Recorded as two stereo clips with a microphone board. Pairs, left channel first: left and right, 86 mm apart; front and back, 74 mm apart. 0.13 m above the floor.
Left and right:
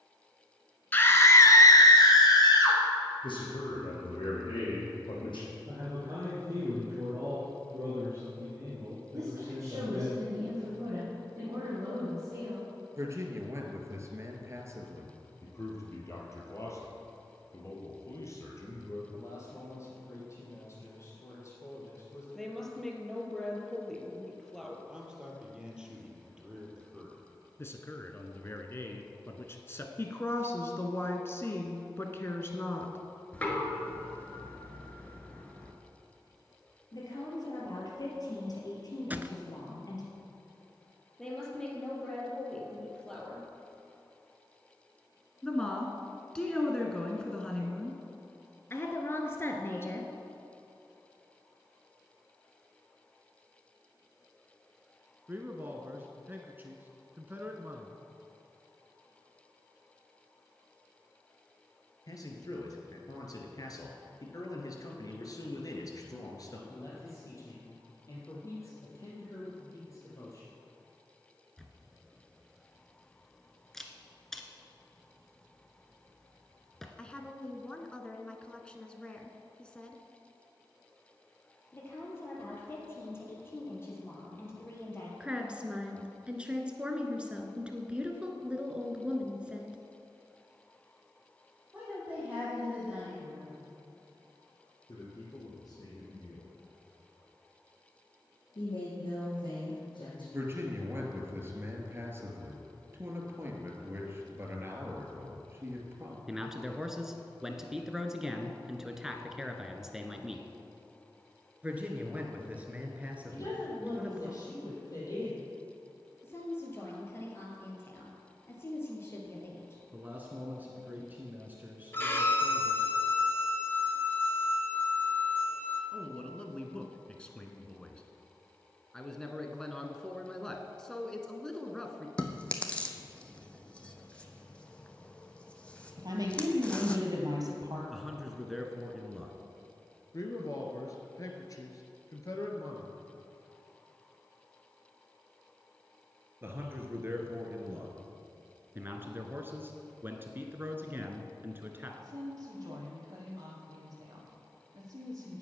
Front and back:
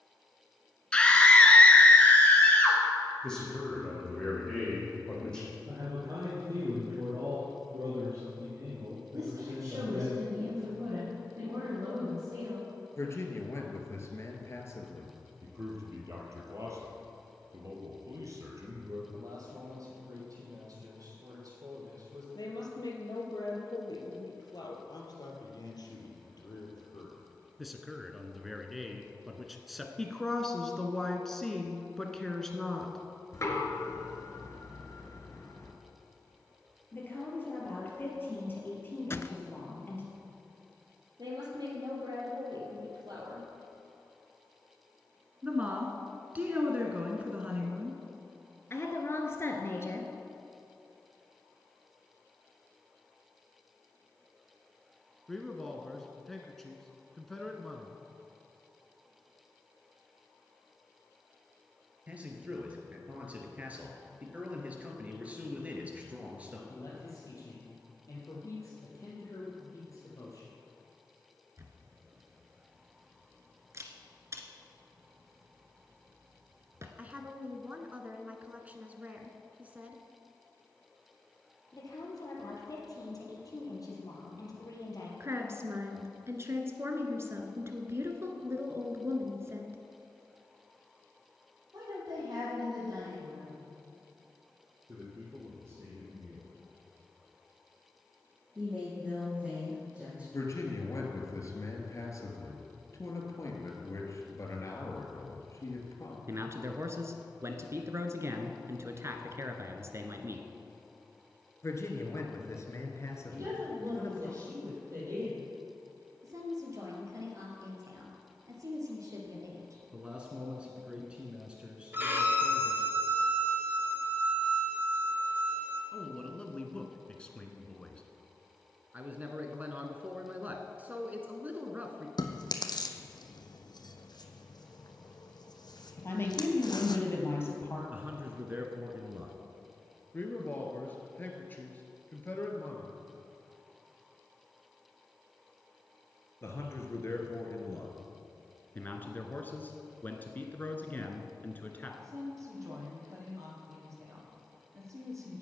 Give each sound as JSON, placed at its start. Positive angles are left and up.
{"t": 0.9, "sound": "a scream", "azimuth_deg": 55, "distance_m": 1.4}
{"t": 3.2, "sound": "a man speaking", "azimuth_deg": 80, "distance_m": 5.0}
{"t": 5.7, "sound": "a man speaking", "azimuth_deg": -145, "distance_m": 4.0}
{"t": 9.1, "sound": "a woman speaking", "azimuth_deg": -140, "distance_m": 5.0}
{"t": 13.0, "sound": "a man speaking", "azimuth_deg": -45, "distance_m": 2.0}
{"t": 15.4, "sound": "a man speaking", "azimuth_deg": 140, "distance_m": 3.0}
{"t": 19.1, "sound": "a man speaking", "azimuth_deg": 145, "distance_m": 4.5}
{"t": 22.4, "sound": "a woman speaking", "azimuth_deg": 5, "distance_m": 2.5}
{"t": 24.9, "sound": "a man speaking", "azimuth_deg": -10, "distance_m": 3.0}
{"t": 27.6, "sound": "a man speaking", "azimuth_deg": 90, "distance_m": 1.2}
{"t": 30.0, "sound": "a woman speaking", "azimuth_deg": 75, "distance_m": 1.4}
{"t": 33.3, "sound": "knocking", "azimuth_deg": 25, "distance_m": 1.8}
{"t": 36.9, "sound": "a woman speaking", "azimuth_deg": 55, "distance_m": 3.5}
{"t": 39.1, "sound": "a gunshot", "azimuth_deg": -30, "distance_m": 0.6}
{"t": 41.2, "sound": "a woman speaking", "azimuth_deg": 170, "distance_m": 4.0}
{"t": 45.4, "sound": "a woman speaking", "azimuth_deg": 155, "distance_m": 1.3}
{"t": 48.7, "sound": "a woman speaking", "azimuth_deg": 40, "distance_m": 1.6}
{"t": 55.3, "sound": "a man speaking", "azimuth_deg": -80, "distance_m": 1.1}
{"t": 62.1, "sound": "a man speaking", "azimuth_deg": 115, "distance_m": 2.5}
{"t": 66.7, "sound": "a man speaking", "azimuth_deg": 40, "distance_m": 3.0}
{"t": 71.6, "sound": "a camera shutter", "azimuth_deg": 170, "distance_m": 1.4}
{"t": 77.0, "sound": "a woman speaking", "azimuth_deg": 150, "distance_m": 1.1}
{"t": 81.7, "sound": "a woman speaking", "azimuth_deg": 30, "distance_m": 4.0}
{"t": 85.2, "sound": "a woman speaking", "azimuth_deg": -160, "distance_m": 1.4}
{"t": 91.7, "sound": "a woman speaking", "azimuth_deg": -165, "distance_m": 5.5}
{"t": 94.9, "sound": "a man speaking", "azimuth_deg": 130, "distance_m": 3.0}
{"t": 98.5, "sound": "a woman speaking", "azimuth_deg": 100, "distance_m": 4.5}
{"t": 100.3, "sound": "a man speaking", "azimuth_deg": -35, "distance_m": 2.5}
{"t": 106.3, "sound": "a man speaking", "azimuth_deg": -170, "distance_m": 1.3}
{"t": 111.6, "sound": "a man speaking", "azimuth_deg": -25, "distance_m": 1.9}
{"t": 113.3, "sound": "a woman speaking", "azimuth_deg": 140, "distance_m": 5.0}
{"t": 116.2, "sound": "a woman speaking", "azimuth_deg": 145, "distance_m": 3.0}
{"t": 119.9, "sound": "a man speaking", "azimuth_deg": -125, "distance_m": 1.4}
{"t": 121.9, "sound": "a violin", "azimuth_deg": 140, "distance_m": 1.4}
{"t": 125.9, "sound": "a man speaking", "azimuth_deg": 40, "distance_m": 1.2}
{"t": 128.9, "sound": "a man speaking", "azimuth_deg": 165, "distance_m": 1.2}
{"t": 132.2, "sound": "chewing", "azimuth_deg": 15, "distance_m": 1.2}
{"t": 136.0, "sound": "a woman speaking", "azimuth_deg": -55, "distance_m": 2.5}
{"t": 137.9, "sound": "a man speaking", "azimuth_deg": 180, "distance_m": 1.3}
{"t": 140.1, "sound": "a man speaking", "azimuth_deg": 60, "distance_m": 1.7}
{"t": 146.4, "sound": "a man speaking", "azimuth_deg": -35, "distance_m": 1.9}
{"t": 148.8, "sound": "a man speaking", "azimuth_deg": -45, "distance_m": 1.5}
{"t": 152.0, "sound": "a woman speaking", "azimuth_deg": -135, "distance_m": 4.0}